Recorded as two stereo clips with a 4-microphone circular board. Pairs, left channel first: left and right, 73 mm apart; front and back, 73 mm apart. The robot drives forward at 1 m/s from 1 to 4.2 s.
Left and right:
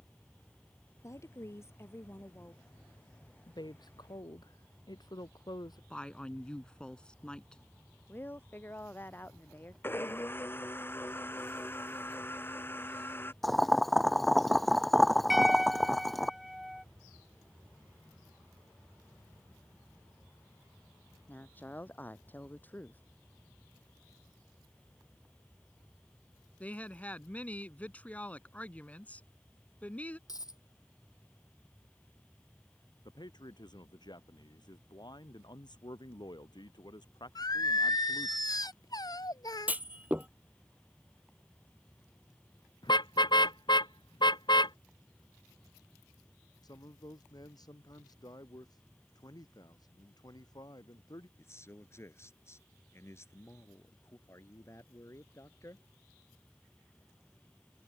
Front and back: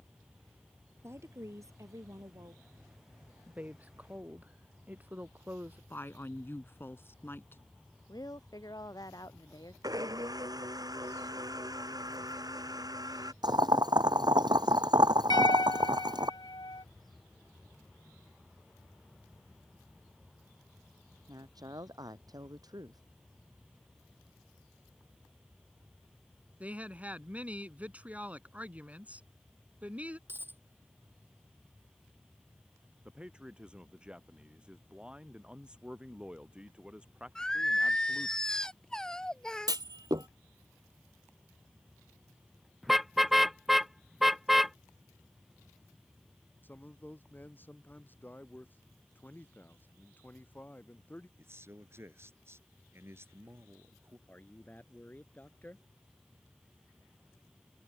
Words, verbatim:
By degrees, everyone awoke. The babe's cold. Its little clothes spy on you, false knight. We'll figure all that out in a day or two. Now, child, I tell the truth. They had had many vitriolic arguments, but neither... The patriotism of the Japanese is blind and unswerving loyalty to what is practically an absolute. Some of those men sometimes die worth twenty thousand and twenty-five and thirty. It still exists and is the model of... Are you that worried, Doctor?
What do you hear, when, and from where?
1.0 s a woman speaking: 130° left; by 2.6 s 150° left
3.5 s a woman speaking: 110° left
5.9 s a woman speaking: 20° left
8.1 s a woman speaking: 30° left
9.8 s a blender: 150° left
13.4 s boiling: straight behind
15.3 s a piano: 5° right
21.3 s a woman speaking: 155° left
26.6 s a woman speaking: 135° left
30.3 s a dropped coin: 120° left
33.0 s a man speaking: 100° left
37.4 s singing: 80° left
39.7 s a clunk: 160° right
42.8 s a car horn: 90° left
46.6 s a man speaking: 60° left
51.4 s a man speaking: 135° left
54.3 s a man speaking: 60° left